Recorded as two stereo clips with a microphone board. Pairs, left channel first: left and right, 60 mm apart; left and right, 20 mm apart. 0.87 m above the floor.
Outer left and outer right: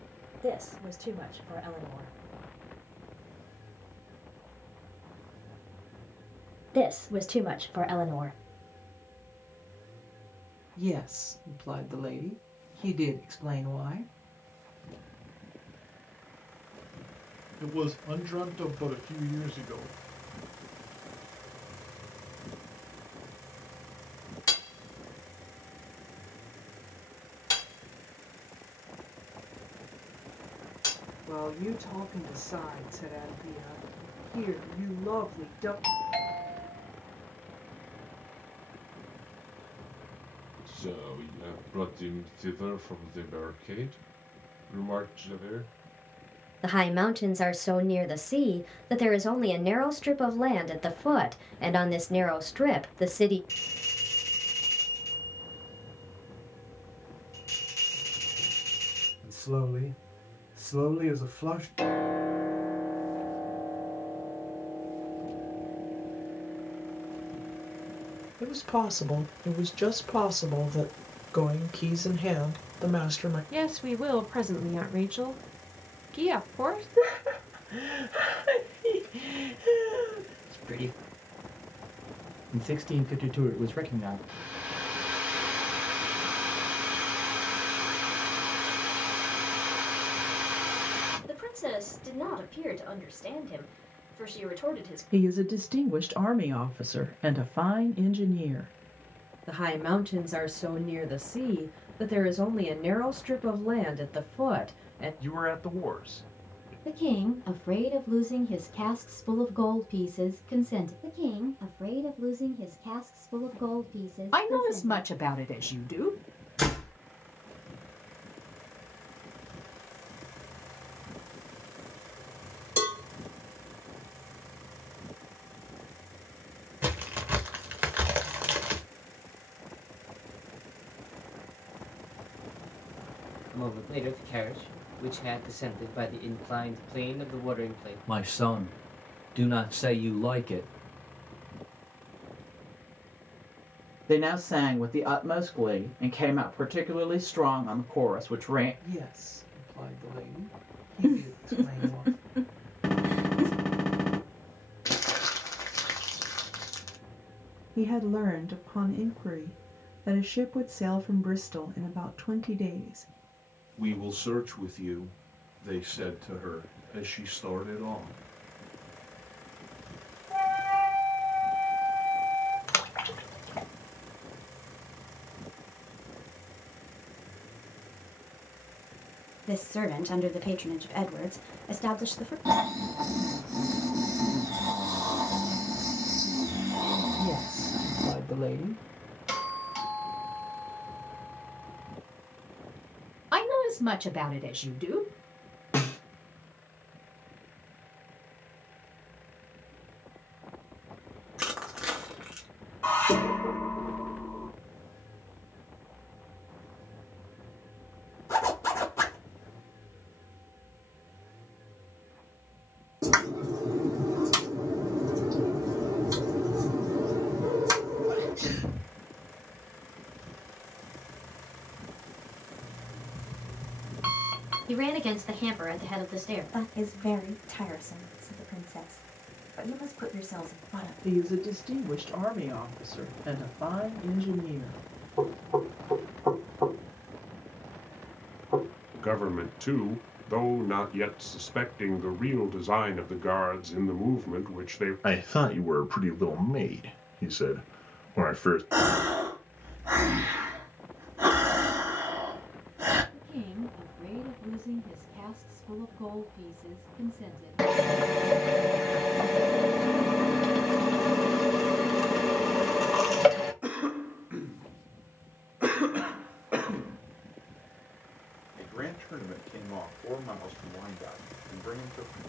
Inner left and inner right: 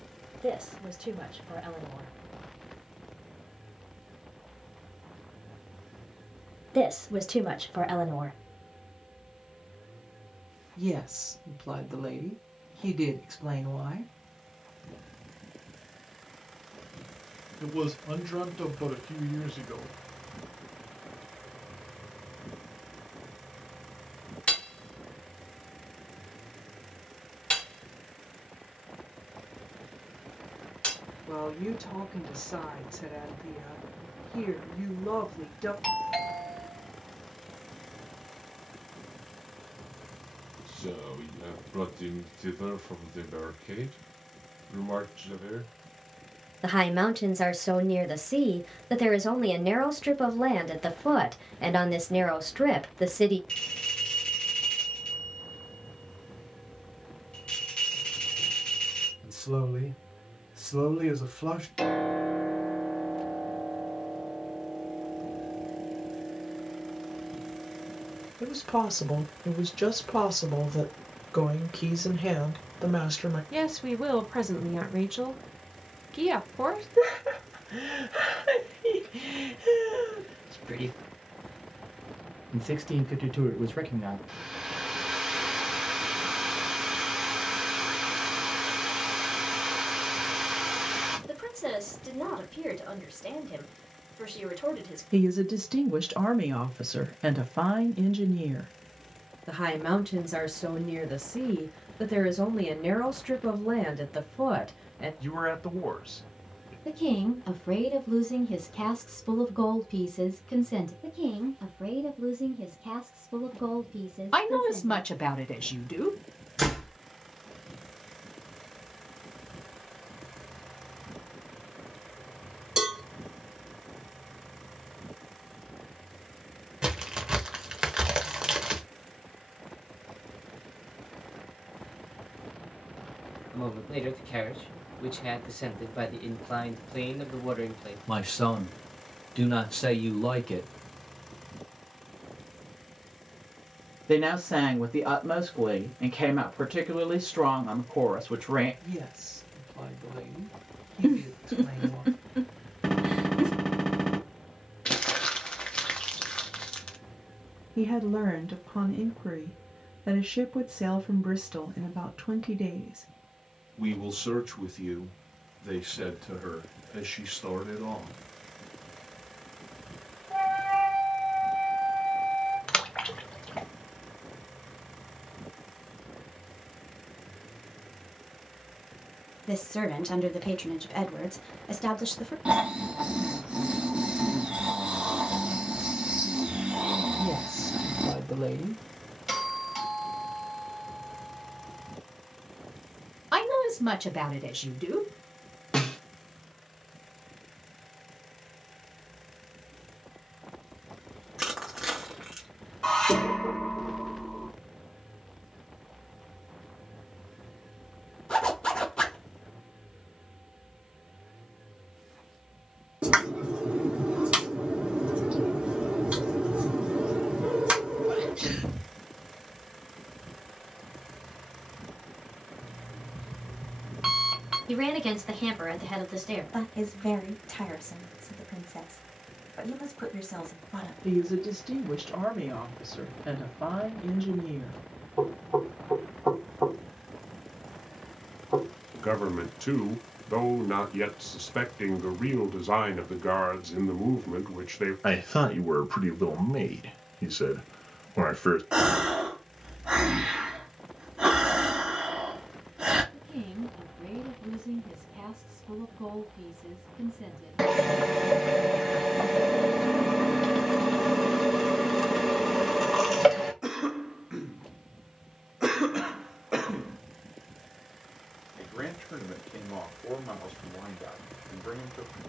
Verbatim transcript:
This was too much for Eleanor. This was too much for Eleanor. Yes, replied the lady. He did explain why. It was undreamt of but a few years ago. Well, you talking decide, said Anthea. Here, you lovely duck. So you have brought him thither from the barricade? Remarked Javert. The high mountains are so near the sea that there is only a narrow strip of land at the foot, and on this narrow strip the city... And slowly, slowly as a flush... It was possible, it was just possible that, going keys in hand, the master might... Yes, we will presently, Aunt Rachel. Key up, course. It's pretty. In sixteen fifty-two, it was recognized. The princess did not appear to understand him, for she retorted his... He is a distinguished army officer and a fine engineer. The high mountains are so near the sea that there is only a narrow strip of land at the foot, and... You were at the wars. The king, afraid of losing his casks full of gold pieces, consented. The king, afraid of losing his casks full of gold pieces, I know consented. As much about it as you do. A moment later, the carriage, which had descended by the inclined plane of the watering place. My son, do not say you like it. They now sang with the utmost glee, and came out particularly strong on the chorus, which ran... Yes, replied the lady. He did explain why. He had learned, upon inquiry, that a ship would sail from Bristol in about twenty days. We will search with you, they said to her as she started off. This servant, under the patronage of Edwards, established the first... Yes, replied the lady. I know as much about it as you do. He ran against the hamper at the head of the stairs. That is very tiresome, said the princess. But you must put yourselves in front of him. He is a distinguished army officer and a fine engineer. The government, too, though not yet suspecting the real design of the guards in the movement which they... I thought you were a pretty little maid, he said, when I first... Losing his casks full of gold pieces, consented. A grand tournament came off four miles from Wyandotte, and bring him to...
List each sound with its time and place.
0.4 s a woman speaking: 55° right (ahead or behind), 1.0 m
6.8 s a woman speaking: 20° right (ahead or behind), 0.8 m
10.8 s a woman speaking: 20° right (ahead or behind), 1.2 m
17.6 s a man speaking: 25° right (ahead or behind), 1.1 m
24.5 s hammering: 80° left, 0.9 m
31.3 s a woman speaking: 40° left (ahead or behind), 1.2 m
35.8 s a doorbell: 10° left (ahead or behind), 1.5 m
40.7 s a man speaking: 20° right (ahead or behind), 0.7 m
46.6 s a woman speaking: centre (ahead or behind), 0.7 m
53.5 s a bell: 55° left (ahead or behind), 0.6 m
59.2 s a man speaking: 30° right (ahead or behind), 1.6 m
61.8 s a piano: 35° left (ahead or behind), 1.1 m
68.4 s a woman speaking: centre (ahead or behind), 0.9 m
73.5 s a woman speaking: 20° right (ahead or behind), 0.5 m
77.0 s laughter: 25° right (ahead or behind), 1.6 m
82.5 s a man speaking: 15° right (ahead or behind), 0.8 m
84.3 s a hair dryer: 25° right (ahead or behind), 0.7 m
91.3 s a woman speaking: 20° left (ahead or behind), 1.2 m
95.1 s a woman speaking: 30° right (ahead or behind), 0.6 m
99.5 s a woman speaking: 20° right (ahead or behind), 0.7 m
105.2 s a man speaking: 25° left (ahead or behind), 0.6 m
106.8 s a woman speaking: 30° left (ahead or behind), 1.0 m
111.0 s a woman speaking: 65° right (ahead or behind), 0.7 m
114.3 s a woman speaking: 45° left (ahead or behind), 0.5 m
116.6 s a door slam: 5° left (ahead or behind), 1.0 m
122.8 s a cowbell: 35° right (ahead or behind), 1.5 m
126.8 s a crack: 35° right (ahead or behind), 0.6 m
133.5 s a man speaking: 50° left (ahead or behind), 1.2 m
138.1 s a man speaking: 25° left (ahead or behind), 0.9 m
144.1 s a woman speaking: 55° right (ahead or behind), 0.7 m
148.8 s a woman speaking: 50° right (ahead or behind), 1.4 m
151.0 s a giggle: 40° right (ahead or behind), 0.7 m
152.8 s a gunshot: 5° left (ahead or behind), 1.1 m
154.8 s crumpling: 60° left (ahead or behind), 0.6 m
157.8 s a woman speaking: 50° right (ahead or behind), 0.7 m
163.8 s a man speaking: 25° right (ahead or behind), 1.7 m
170.3 s a flute: centre (ahead or behind), 1.3 m
172.7 s a splash: 45° left (ahead or behind), 0.5 m
179.5 s a woman speaking: 30° left (ahead or behind), 0.8 m
182.4 s snoring: 70° right (ahead or behind), 0.7 m
187.1 s a woman speaking: 25° left (ahead or behind), 0.9 m
189.3 s a doorbell: 10° right (ahead or behind), 1.8 m
193.3 s a woman speaking: 20° right (ahead or behind), 0.7 m
195.7 s a snare drum: 40° left (ahead or behind), 0.7 m
201.4 s crushing: 10° right (ahead or behind), 1.1 m
202.8 s dishes clattering: 35° left (ahead or behind), 0.9 m
208.3 s a zipper: 50° left (ahead or behind), 0.8 m
213.0 s a pop: 85° right, 0.8 m
218.1 s a sneeze: 55° right (ahead or behind), 0.8 m
222.6 s an alarm clock: 30° right (ahead or behind), 1.5 m
224.7 s a woman speaking: 25° right (ahead or behind), 1.7 m
226.5 s a woman speaking: 35° left (ahead or behind), 1.4 m
231.0 s a woman speaking: 20° right (ahead or behind), 1.3 m
235.2 s knocking: 65° right (ahead or behind), 0.9 m
238.9 s a man speaking: 5° left (ahead or behind), 0.7 m
245.0 s a man speaking: 15° left (ahead or behind), 0.6 m
248.7 s a gasp: 45° right (ahead or behind), 1.0 m
253.1 s a woman speaking: 30° right (ahead or behind), 1.8 m
257.6 s a drill: centre (ahead or behind), 0.8 m
263.6 s a cough: 25° right (ahead or behind), 0.6 m
268.6 s a man speaking: 30° left (ahead or behind), 1.1 m